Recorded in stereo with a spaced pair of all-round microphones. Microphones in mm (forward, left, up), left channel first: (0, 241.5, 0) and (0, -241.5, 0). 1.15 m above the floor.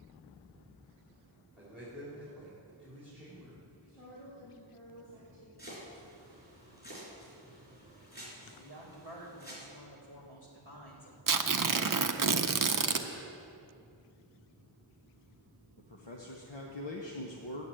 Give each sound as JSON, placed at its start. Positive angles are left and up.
{"t": 1.6, "sound": "a man speaking", "side_deg": 0, "distance_m": 3.5}
{"t": 3.9, "sound": "a woman speaking", "side_deg": 55, "distance_m": 3.0}
{"t": 5.6, "sound": "chopping", "side_deg": 20, "distance_m": 4.0}
{"t": 8.6, "sound": "a woman speaking", "side_deg": 85, "distance_m": 3.0}
{"t": 11.3, "sound": "tearing paper", "side_deg": -45, "distance_m": 0.5}
{"t": 15.8, "sound": "a man speaking", "side_deg": 60, "distance_m": 0.9}